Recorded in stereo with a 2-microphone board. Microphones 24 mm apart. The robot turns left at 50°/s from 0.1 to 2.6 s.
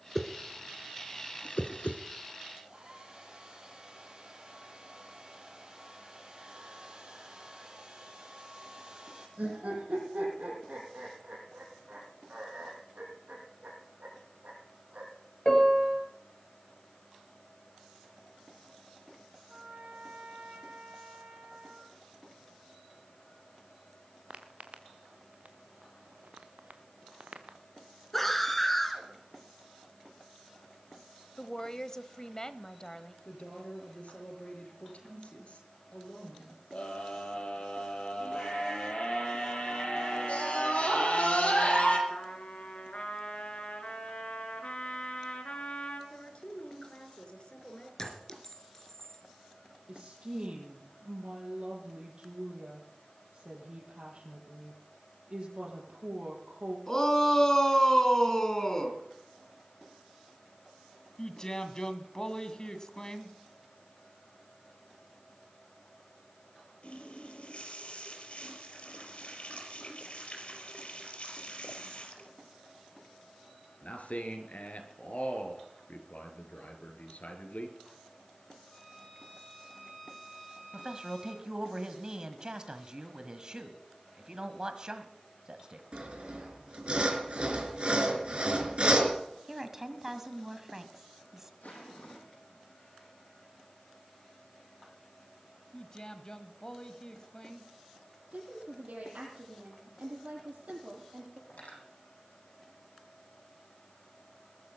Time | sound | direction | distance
0.1 | a whoosh | 10° left (ahead or behind) | 1.6 m
2.6 | a hair dryer | 35° right (ahead or behind) | 5 m
9.4 | laughter | 70° right (ahead or behind) | 8 m
15.4 | a piano | 30° left (ahead or behind) | 5 m
19.5 | a trumpet | 50° right (ahead or behind) | 8 m
24.3 | footsteps | 50° right (ahead or behind) | 2.5 m
28.1 | a scream | 10° left (ahead or behind) | 4 m
31.4 | a woman speaking | 25° left (ahead or behind) | 0.9 m
33.2 | a woman speaking | 60° left (ahead or behind) | 6 m
36.7 | a scream | 55° left (ahead or behind) | 8.5 m
42.1 | a trumpet | 55° left (ahead or behind) | 3.5 m
46.1 | a woman speaking | 50° left (ahead or behind) | 4.5 m
48.0 | a clink | 20° left (ahead or behind) | 3.5 m
49.9 | a woman speaking | 45° right (ahead or behind) | 6 m
56.9 | a shout | 20° left (ahead or behind) | 3.5 m
61.2 | a man speaking | 30° left (ahead or behind) | 2 m
66.8 | a running tap | 55° left (ahead or behind) | 4.5 m
73.8 | a man speaking | 70° left (ahead or behind) | 3.5 m
78.7 | a violin | 40° left (ahead or behind) | 9.5 m
80.7 | a man speaking | 35° right (ahead or behind) | 1.4 m
85.9 | sawing | 45° right (ahead or behind) | 4.5 m
89.5 | a woman speaking | 15° right (ahead or behind) | 2.0 m
91.6 | a zipper | 85° left | 4.5 m
95.7 | a man speaking | 30° left (ahead or behind) | 1.1 m
98.3 | a woman speaking | 80° right | 9.5 m
101.5 | cutlery clinking | 65° left (ahead or behind) | 7 m